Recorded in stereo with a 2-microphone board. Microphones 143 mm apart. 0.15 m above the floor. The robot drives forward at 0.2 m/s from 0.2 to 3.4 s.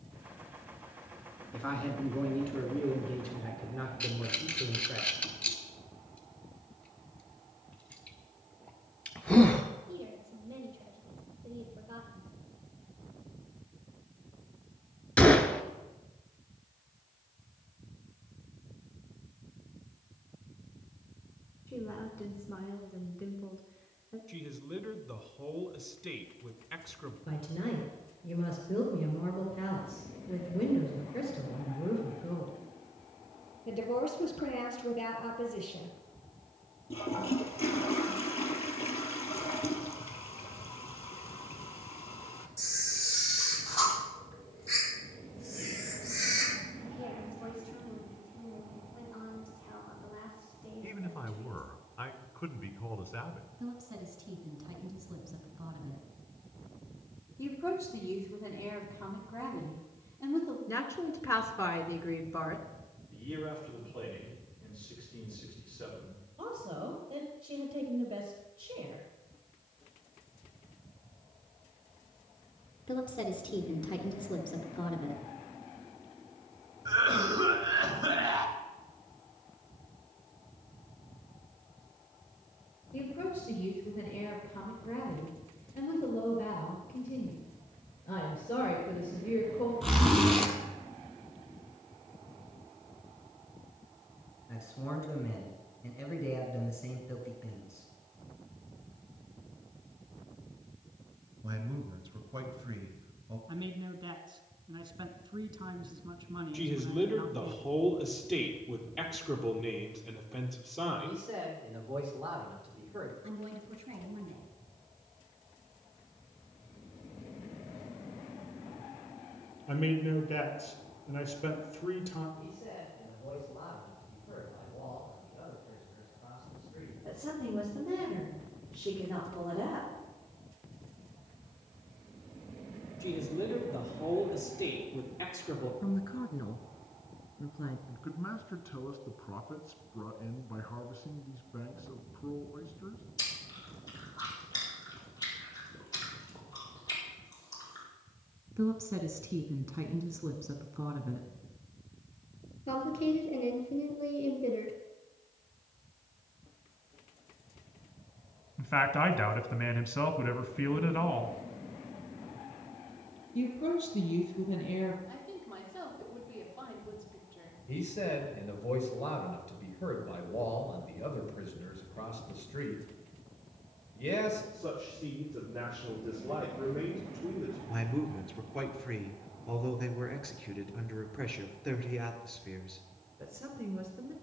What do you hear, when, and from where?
1.5 s a man speaking: 10° left (ahead or behind), 1.4 m
4.0 s breathing: 10° left (ahead or behind), 1.4 m
9.9 s a woman speaking: 25° right (ahead or behind), 3.5 m
15.2 s a gunshot: 10° left (ahead or behind), 0.8 m
21.7 s a woman speaking: 20° left (ahead or behind), 1.4 m
24.3 s a man speaking: centre (ahead or behind), 1.2 m
27.3 s a woman speaking: 45° left (ahead or behind), 2.5 m
33.7 s a woman speaking: 60° left (ahead or behind), 4 m
36.9 s a toilet flushing: 45° left (ahead or behind), 0.9 m
42.6 s a camera shutter: 50° left (ahead or behind), 6 m
46.8 s a woman speaking: 35° left (ahead or behind), 6.5 m
50.8 s a man speaking: 15° left (ahead or behind), 1.1 m
53.6 s a woman speaking: 25° right (ahead or behind), 1.8 m
57.4 s a woman speaking: 20° left (ahead or behind), 4 m
60.7 s a woman speaking: 20° left (ahead or behind), 1.6 m
63.1 s a man speaking: 10° left (ahead or behind), 7.5 m
66.4 s a woman speaking: 35° right (ahead or behind), 2.5 m
72.9 s a woman speaking: 35° left (ahead or behind), 1.8 m
76.8 s a cough: 25° right (ahead or behind), 1.7 m
82.9 s a woman speaking: 60° left (ahead or behind), 3 m
89.8 s a zipper: 5° left (ahead or behind), 1.7 m
94.5 s a man speaking: 20° left (ahead or behind), 1.7 m
101.4 s a man speaking: 25° right (ahead or behind), 1.7 m
103.5 s a man speaking: 30° right (ahead or behind), 1.4 m
106.5 s a man speaking: centre (ahead or behind), 3 m
111.0 s a man speaking: 10° right (ahead or behind), 5 m
113.2 s a woman speaking: 45° right (ahead or behind), 2.5 m
119.7 s a man speaking: 50° left (ahead or behind), 3 m
122.3 s a man speaking: 75° left (ahead or behind), 7.5 m
127.0 s a woman speaking: 5° left (ahead or behind), 5.5 m
133.0 s a man speaking: 25° left (ahead or behind), 3.5 m
135.8 s a woman speaking: 35° left (ahead or behind), 1.5 m
137.9 s a man speaking: 25° left (ahead or behind), 1.3 m
143.2 s chewing: 30° left (ahead or behind), 4.5 m
148.6 s a woman speaking: 20° right (ahead or behind), 1.4 m
152.7 s a woman speaking: 55° left (ahead or behind), 3.5 m
158.6 s a man speaking: 20° left (ahead or behind), 1.0 m
163.3 s a woman speaking: 65° left (ahead or behind), 4.5 m
165.1 s a woman speaking: 15° left (ahead or behind), 4.5 m
167.7 s a man speaking: 55° left (ahead or behind), 3 m
174.5 s a man speaking: 5° left (ahead or behind), 7 m
177.7 s a man speaking: 5° left (ahead or behind), 2.0 m
183.2 s a woman speaking: 20° right (ahead or behind), 1.8 m